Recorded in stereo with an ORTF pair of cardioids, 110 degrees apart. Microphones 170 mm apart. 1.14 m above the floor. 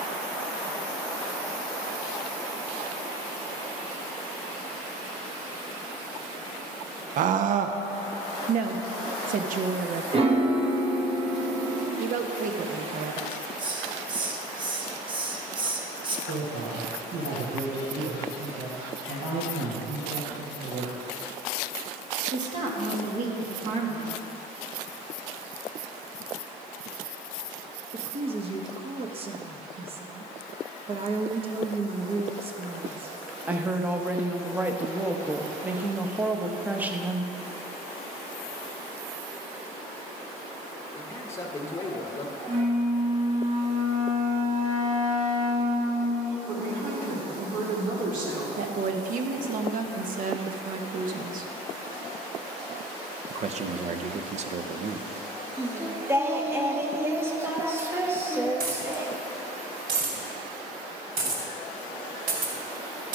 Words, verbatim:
Ah! No, said Julia. He wrote frequently for her. He stopped on the week of harmony. It pleases you to call it so, he said, but I only tell you my real experience. I heard already on the right the whirlpool, making a horrible crashing and something later. But behind him, he heard another sound. That boy a few minutes longer and served with five poisons. The question was arguably considerable move. They added his master's.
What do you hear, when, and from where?
7.2 s a scream: 55° right, 0.6 m
8.5 s a woman speaking: 55° right, 1.0 m
10.1 s a piano: 40° right, 1.4 m
12.0 s a woman speaking: 55° right, 1.0 m
13.3 s a hiss: 30° right, 1.2 m
16.3 s a man speaking: 60° right, 2 m
22.3 s a woman speaking: 50° right, 1.9 m
27.9 s a woman speaking: 35° right, 1.1 m
33.5 s a woman speaking: 10° right, 0.9 m
40.9 s a man speaking: 15° left, 1.0 m
42.5 s a flute: 60° right, 2 m
46.5 s a woman speaking: 55° right, 2.5 m
48.6 s a woman speaking: 55° right, 1.1 m
53.3 s a man speaking: 45° right, 0.8 m
55.6 s singing: 15° right, 0.9 m
58.6 s a dropped coin: 65° right, 3 m